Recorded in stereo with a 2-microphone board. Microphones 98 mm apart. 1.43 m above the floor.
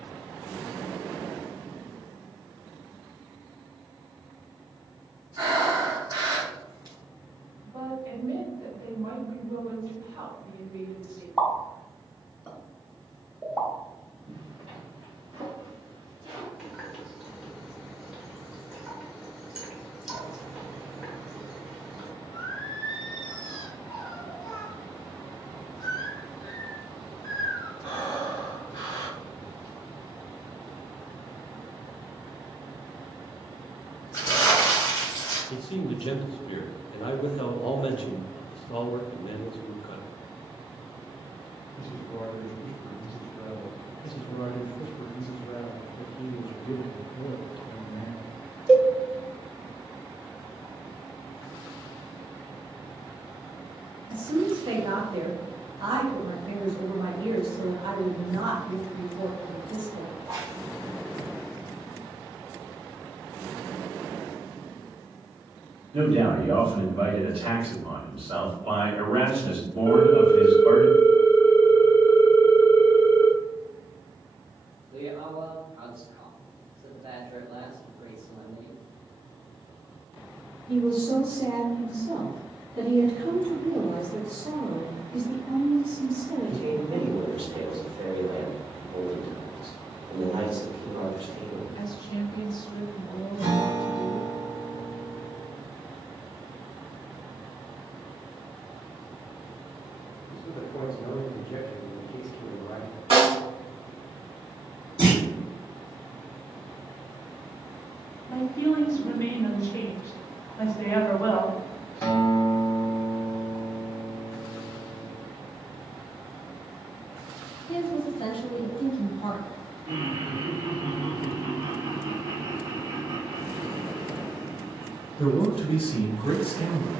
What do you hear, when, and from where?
5.4 s breathing: 50° right (ahead or behind), 0.9 m
7.6 s a woman speaking: 60° right (ahead or behind), 2.0 m
11.4 s a pop: 15° left (ahead or behind), 0.6 m
14.3 s a zipper: 70° right (ahead or behind), 1.7 m
16.6 s a running tap: 5° right (ahead or behind), 1.0 m
22.3 s singing: 40° left (ahead or behind), 1.3 m
27.8 s breathing: 45° left (ahead or behind), 0.7 m
34.1 s crumpling: 30° left (ahead or behind), 1.5 m
35.5 s a man speaking: 70° left (ahead or behind), 0.5 m
41.8 s a man speaking: 35° left (ahead or behind), 1.4 m
44.0 s a man speaking: 55° left (ahead or behind), 0.6 m
48.7 s a cowbell: 5° right (ahead or behind), 0.5 m
54.1 s a woman speaking: 60° right (ahead or behind), 0.9 m
60.1 s a crack: 45° right (ahead or behind), 0.9 m
65.9 s a man speaking: 90° right, 1.7 m
69.9 s a ringtone: 35° left (ahead or behind), 0.6 m
74.9 s a man speaking: 60° right (ahead or behind), 1.0 m
80.7 s a woman speaking: 80° right, 1.5 m
86.3 s a man speaking: 80° right, 1.8 m
91.8 s a woman speaking: 50° left (ahead or behind), 0.6 m
93.4 s a guitar: 35° right (ahead or behind), 1.5 m
100.3 s a man speaking: 45° left (ahead or behind), 0.5 m
103.1 s a snare drum: 85° right, 1.3 m
105.0 s a clunk: 55° right (ahead or behind), 1.8 m
108.3 s a woman speaking: 30° left (ahead or behind), 0.9 m
112.0 s a guitar: 25° left (ahead or behind), 0.7 m
117.7 s a woman speaking: 65° left (ahead or behind), 0.7 m
119.8 s laughter: 55° right (ahead or behind), 1.9 m
125.2 s a man speaking: 75° left (ahead or behind), 0.7 m